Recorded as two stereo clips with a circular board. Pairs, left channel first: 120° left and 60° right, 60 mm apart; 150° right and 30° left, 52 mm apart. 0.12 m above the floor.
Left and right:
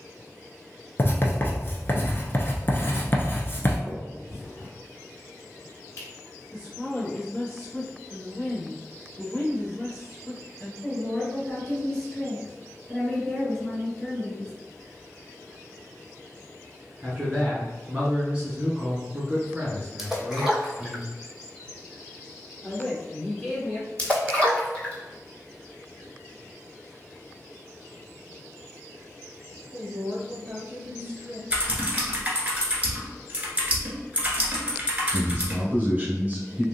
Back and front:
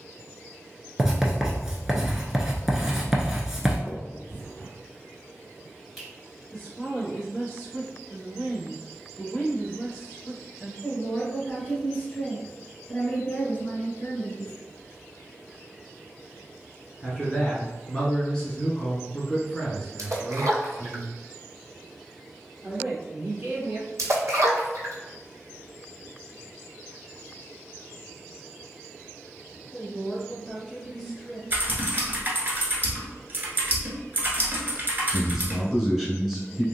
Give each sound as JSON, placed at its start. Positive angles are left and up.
{"t": 1.0, "sound": "writing", "azimuth_deg": 105, "distance_m": 0.7}
{"t": 3.9, "sound": "a finger snap", "azimuth_deg": 125, "distance_m": 1.6}
{"t": 6.5, "sound": "a woman speaking", "azimuth_deg": 160, "distance_m": 1.5}
{"t": 10.8, "sound": "a woman speaking", "azimuth_deg": 175, "distance_m": 1.6}
{"t": 17.0, "sound": "a man speaking", "azimuth_deg": -100, "distance_m": 1.6}
{"t": 20.0, "sound": "a splash", "azimuth_deg": 25, "distance_m": 1.0}
{"t": 22.6, "sound": "a man speaking", "azimuth_deg": 65, "distance_m": 1.6}
{"t": 24.0, "sound": "a splash", "azimuth_deg": 55, "distance_m": 1.2}
{"t": 29.7, "sound": "a woman speaking", "azimuth_deg": -55, "distance_m": 1.4}
{"t": 31.5, "sound": "typing on a keyboard", "azimuth_deg": 0, "distance_m": 1.1}
{"t": 35.1, "sound": "a man speaking", "azimuth_deg": -50, "distance_m": 1.3}